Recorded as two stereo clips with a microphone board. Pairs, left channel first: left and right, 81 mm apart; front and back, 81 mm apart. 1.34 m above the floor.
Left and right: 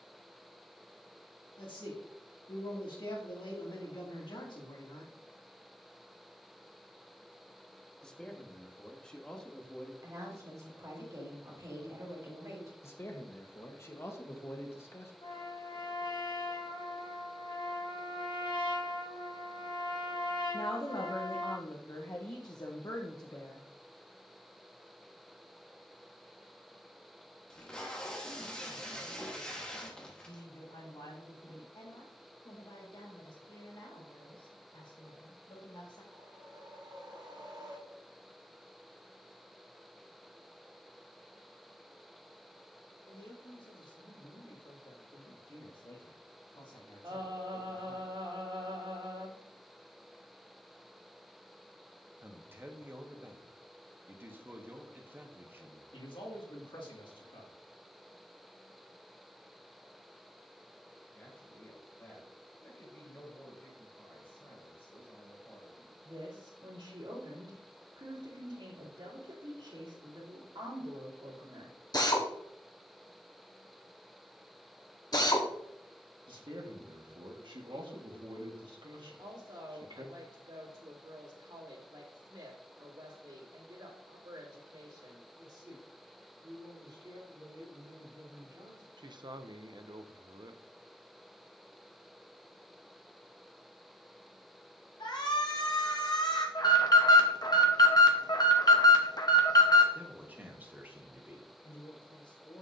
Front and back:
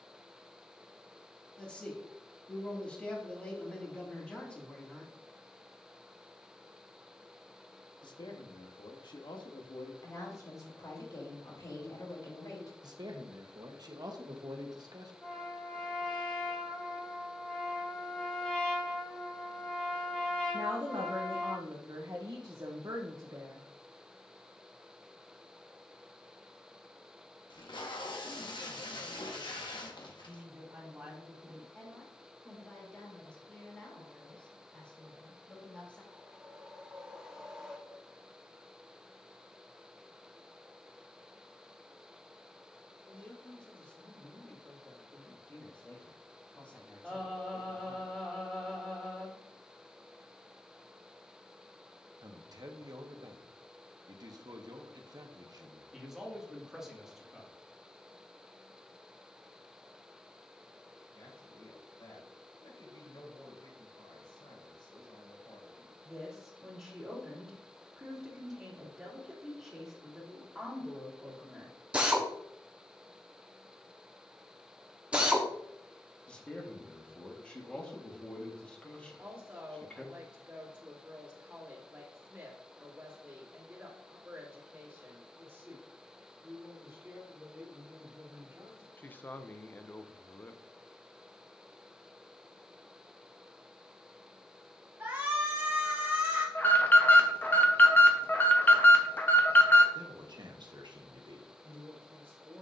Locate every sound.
1.6 s a man speaking: 75° left, 2.5 m
8.0 s a man speaking: 10° left, 1.2 m
10.0 s a woman speaking: 45° right, 3.5 m
12.8 s a man speaking: 145° left, 1.2 m
15.2 s a trumpet: 80° left, 1.7 m
20.5 s a woman speaking: 135° left, 0.9 m
27.5 s tape being pulled: 10° left, 1.3 m
30.2 s a man speaking: 110° left, 3.5 m
31.7 s a woman speaking: 75° left, 3.5 m
36.1 s a whoosh: 100° right, 1.4 m
43.0 s a man speaking: 75° left, 2.5 m
45.4 s a man speaking: 65° left, 3 m
47.0 s singing: 80° right, 3 m
52.2 s a man speaking: 150° right, 1.1 m
55.9 s a man speaking: 95° left, 2 m
61.1 s a man speaking: 30° left, 4 m
66.0 s a woman speaking: 95° right, 3 m
71.9 s a drill: 105° left, 1.3 m
76.3 s a man speaking: 75° right, 1.6 m
79.2 s a woman speaking: 105° right, 2.5 m
85.4 s a man speaking: 110° right, 3 m
89.0 s a man speaking: 65° right, 0.6 m
95.0 s a shout: 115° left, 0.9 m
96.5 s an alarm: 65° left, 1.0 m
99.9 s a man speaking: 155° right, 1.4 m
101.6 s a man speaking: 120° left, 1.3 m